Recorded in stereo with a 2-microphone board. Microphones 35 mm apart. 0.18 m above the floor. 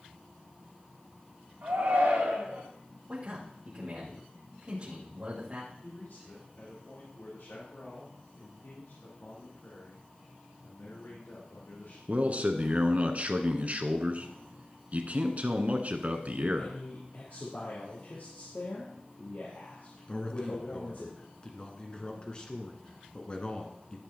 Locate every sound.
1.6 s a shout: 70° right (ahead or behind), 9 m
3.1 s a man speaking: 35° right (ahead or behind), 7.5 m
5.8 s a man speaking: 75° left (ahead or behind), 5.5 m
12.1 s a man speaking: 45° right (ahead or behind), 1.6 m
16.6 s a man speaking: 65° left (ahead or behind), 4 m
20.1 s a man speaking: 30° left (ahead or behind), 2.5 m